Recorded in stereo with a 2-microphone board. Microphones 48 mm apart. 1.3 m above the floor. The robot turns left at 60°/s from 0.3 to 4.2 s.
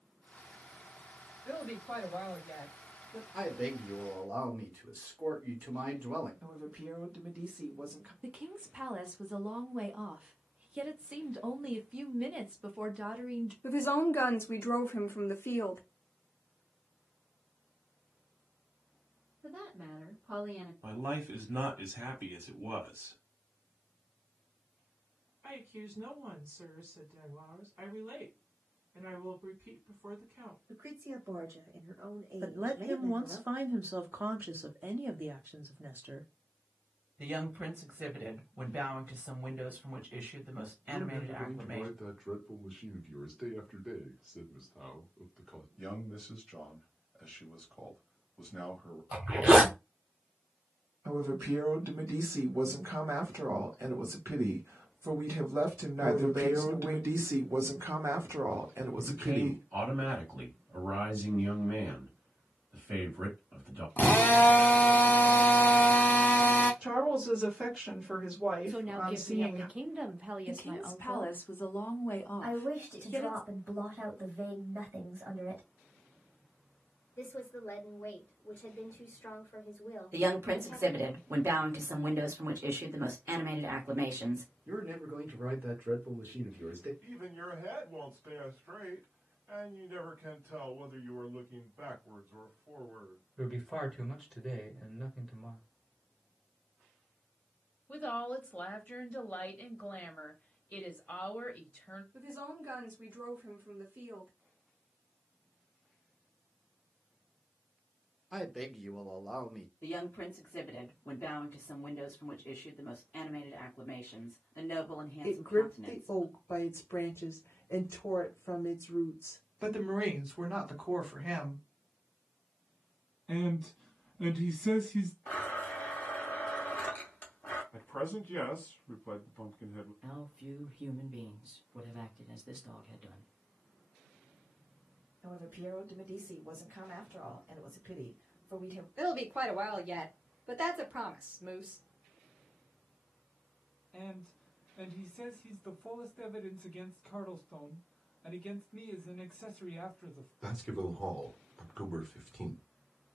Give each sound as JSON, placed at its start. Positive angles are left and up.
{"t": 1.4, "sound": "a woman speaking", "azimuth_deg": 145, "distance_m": 1.4}
{"t": 3.3, "sound": "a man speaking", "azimuth_deg": 5, "distance_m": 1.2}
{"t": 6.4, "sound": "a woman speaking", "side_deg": -25, "distance_m": 0.7}
{"t": 8.2, "sound": "a woman speaking", "side_deg": -25, "distance_m": 0.5}
{"t": 13.6, "sound": "a woman speaking", "side_deg": 55, "distance_m": 0.5}
{"t": 19.4, "sound": "a woman speaking", "side_deg": -30, "distance_m": 1.1}
{"t": 20.8, "sound": "a man speaking", "side_deg": -55, "distance_m": 0.9}
{"t": 25.4, "sound": "a woman speaking", "side_deg": -50, "distance_m": 1.5}
{"t": 30.7, "sound": "a woman speaking", "side_deg": -65, "distance_m": 1.0}
{"t": 32.4, "sound": "a woman speaking", "side_deg": -45, "distance_m": 0.6}
{"t": 37.2, "sound": "a woman speaking", "side_deg": -40, "distance_m": 1.0}
{"t": 40.9, "sound": "a man speaking", "side_deg": -5, "distance_m": 1.1}
{"t": 45.8, "sound": "a man speaking", "side_deg": 0, "distance_m": 1.5}
{"t": 49.1, "sound": "a zipper", "side_deg": -30, "distance_m": 0.6}
{"t": 51.0, "sound": "a woman speaking", "side_deg": -70, "distance_m": 1.0}
{"t": 56.0, "sound": "a woman speaking", "side_deg": -65, "distance_m": 0.7}
{"t": 59.0, "sound": "a man speaking", "side_deg": -55, "distance_m": 1.3}
{"t": 64.0, "sound": "a drill", "side_deg": 45, "distance_m": 0.6}
{"t": 66.8, "sound": "a woman speaking", "side_deg": -20, "distance_m": 1.1}
{"t": 68.7, "sound": "a woman speaking", "side_deg": -25, "distance_m": 0.5}
{"t": 70.5, "sound": "a woman speaking", "side_deg": 45, "distance_m": 0.5}
{"t": 72.4, "sound": "a woman speaking", "side_deg": -55, "distance_m": 1.3}
{"t": 77.2, "sound": "a woman speaking", "side_deg": 60, "distance_m": 0.7}
{"t": 80.1, "sound": "a woman speaking", "side_deg": -65, "distance_m": 0.7}
{"t": 84.7, "sound": "a man speaking", "side_deg": -45, "distance_m": 1.1}
{"t": 87.0, "sound": "a man speaking", "side_deg": -50, "distance_m": 1.3}
{"t": 93.4, "sound": "a man speaking", "side_deg": 0, "distance_m": 1.3}
{"t": 97.9, "sound": "a woman speaking", "side_deg": 30, "distance_m": 0.7}
{"t": 102.1, "sound": "a woman speaking", "side_deg": -45, "distance_m": 1.1}
{"t": 108.3, "sound": "a man speaking", "side_deg": -5, "distance_m": 0.5}
{"t": 109.8, "sound": "a woman speaking", "side_deg": 45, "distance_m": 0.6}
{"t": 115.2, "sound": "a woman speaking", "side_deg": 60, "distance_m": 0.8}
{"t": 119.6, "sound": "a woman speaking", "side_deg": -20, "distance_m": 0.9}
{"t": 123.3, "sound": "a man speaking", "side_deg": 10, "distance_m": 1.6}
{"t": 125.3, "sound": "a blender", "side_deg": 35, "distance_m": 0.6}
{"t": 127.7, "sound": "a man speaking", "side_deg": 30, "distance_m": 1.1}
{"t": 130.0, "sound": "a man speaking", "side_deg": -15, "distance_m": 0.9}
{"t": 135.2, "sound": "a woman speaking", "side_deg": -45, "distance_m": 1.5}
{"t": 139.0, "sound": "a woman speaking", "side_deg": -30, "distance_m": 0.7}
{"t": 143.9, "sound": "a man speaking", "side_deg": 20, "distance_m": 1.3}
{"t": 150.4, "sound": "a man speaking", "side_deg": 0, "distance_m": 1.2}